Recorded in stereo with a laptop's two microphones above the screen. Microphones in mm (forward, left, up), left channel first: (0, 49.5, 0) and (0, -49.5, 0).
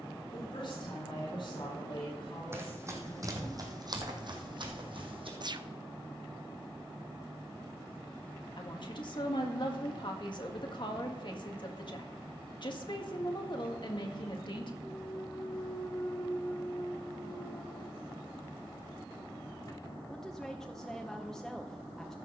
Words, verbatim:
The first time I ever saw the blade call was in London. I want you to sew my lovely poppies over the collar and facings of the jacket, just spacing them a little and making a dainty. What does Rachel say about herself? Asked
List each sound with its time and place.
0.3 s a woman speaking: 60° left (ahead or behind), 3.5 m; by 3.5 s 50° left (ahead or behind), 5 m
2.5 s running footsteps: 25° right (ahead or behind), 3 m; by 5.3 s 65° right (ahead or behind), 3 m
5.4 s a gunshot: 50° right (ahead or behind), 0.5 m
8.6 s a woman speaking: 55° left (ahead or behind), 1.7 m
14.8 s a clunk: 40° left (ahead or behind), 1.6 m
20.1 s a woman speaking: 5° left (ahead or behind), 0.6 m